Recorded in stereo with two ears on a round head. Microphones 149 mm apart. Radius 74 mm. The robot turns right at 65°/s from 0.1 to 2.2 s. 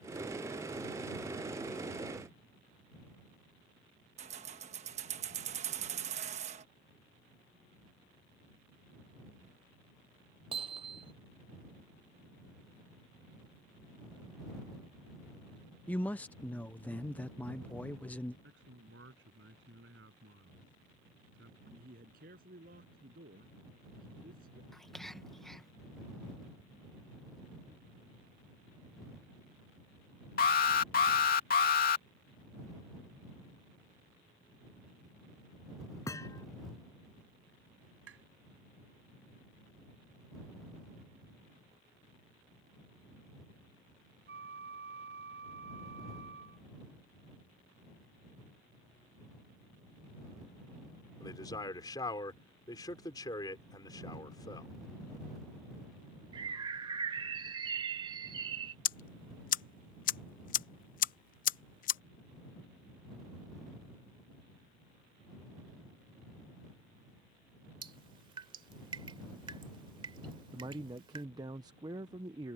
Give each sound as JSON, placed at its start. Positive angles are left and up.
{"t": 4.2, "sound": "keys jangling", "side_deg": -45}
{"t": 10.5, "sound": "hammering", "side_deg": -35}
{"t": 15.9, "sound": "a man speaking", "side_deg": 10}
{"t": 18.4, "sound": "a man speaking", "side_deg": -80}
{"t": 21.6, "sound": "a man speaking", "side_deg": -55}
{"t": 24.7, "sound": "whispering", "side_deg": 0}
{"t": 30.4, "sound": "an alarm", "side_deg": 60}
{"t": 36.1, "sound": "a thud", "side_deg": 20}
{"t": 38.1, "sound": "tapping", "side_deg": -85}
{"t": 44.3, "sound": "a flute", "side_deg": -70}
{"t": 51.2, "sound": "a man speaking", "side_deg": 25}
{"t": 56.3, "sound": "a bird", "side_deg": -25}
{"t": 58.9, "sound": "ticking", "side_deg": 55}
{"t": 67.8, "sound": "dripping", "side_deg": -30}
{"t": 70.5, "sound": "a man speaking", "side_deg": -25}